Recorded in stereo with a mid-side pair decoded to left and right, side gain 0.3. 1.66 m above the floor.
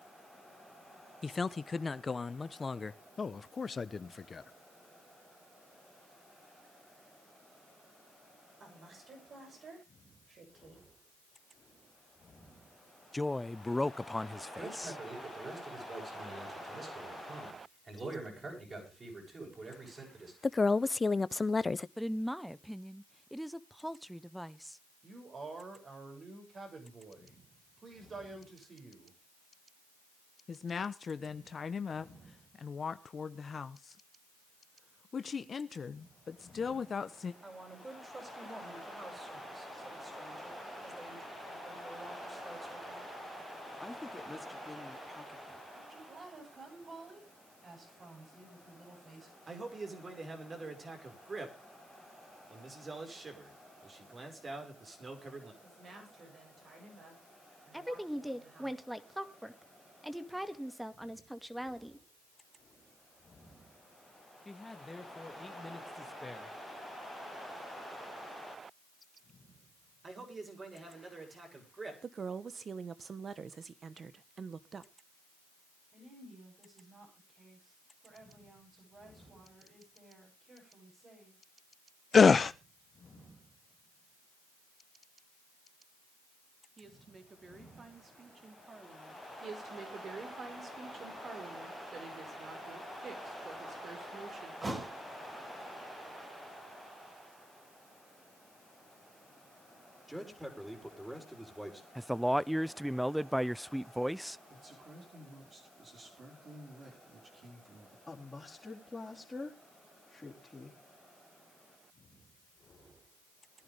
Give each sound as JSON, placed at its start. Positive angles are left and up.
{"t": 1.2, "sound": "a man speaking", "azimuth_deg": 40, "distance_m": 1.0}
{"t": 3.2, "sound": "a man speaking", "azimuth_deg": 50, "distance_m": 1.0}
{"t": 8.6, "sound": "a woman speaking", "azimuth_deg": -70, "distance_m": 7.0}
{"t": 13.1, "sound": "a man speaking", "azimuth_deg": 20, "distance_m": 0.6}
{"t": 14.6, "sound": "a man speaking", "azimuth_deg": -50, "distance_m": 9.5}
{"t": 20.4, "sound": "a woman speaking", "azimuth_deg": 35, "distance_m": 0.7}
{"t": 22.0, "sound": "a woman speaking", "azimuth_deg": -5, "distance_m": 1.0}
{"t": 25.0, "sound": "a man speaking", "azimuth_deg": -55, "distance_m": 7.0}
{"t": 30.5, "sound": "a woman speaking", "azimuth_deg": 55, "distance_m": 1.1}
{"t": 37.4, "sound": "a woman speaking", "azimuth_deg": -35, "distance_m": 6.5}
{"t": 43.8, "sound": "a woman speaking", "azimuth_deg": 15, "distance_m": 2.5}
{"t": 45.8, "sound": "a woman speaking", "azimuth_deg": -60, "distance_m": 9.5}
{"t": 49.5, "sound": "a man speaking", "azimuth_deg": -50, "distance_m": 5.0}
{"t": 55.6, "sound": "a woman speaking", "azimuth_deg": -65, "distance_m": 9.0}
{"t": 57.7, "sound": "a woman speaking", "azimuth_deg": -10, "distance_m": 2.0}
{"t": 64.5, "sound": "a man speaking", "azimuth_deg": 25, "distance_m": 2.0}
{"t": 70.0, "sound": "a man speaking", "azimuth_deg": -45, "distance_m": 7.5}
{"t": 72.0, "sound": "a woman speaking", "azimuth_deg": -60, "distance_m": 1.3}
{"t": 75.9, "sound": "a woman speaking", "azimuth_deg": -55, "distance_m": 9.0}
{"t": 82.1, "sound": "a gasp", "azimuth_deg": 50, "distance_m": 0.7}
{"t": 86.8, "sound": "a woman speaking", "azimuth_deg": -50, "distance_m": 4.0}
{"t": 89.4, "sound": "a woman speaking", "azimuth_deg": -65, "distance_m": 4.5}
{"t": 94.6, "sound": "a thud", "azimuth_deg": -40, "distance_m": 4.0}
{"t": 100.1, "sound": "a man speaking", "azimuth_deg": -10, "distance_m": 5.0}
{"t": 102.0, "sound": "a man speaking", "azimuth_deg": -5, "distance_m": 0.6}
{"t": 104.5, "sound": "a man speaking", "azimuth_deg": -65, "distance_m": 5.0}
{"t": 108.1, "sound": "a woman speaking", "azimuth_deg": 25, "distance_m": 4.0}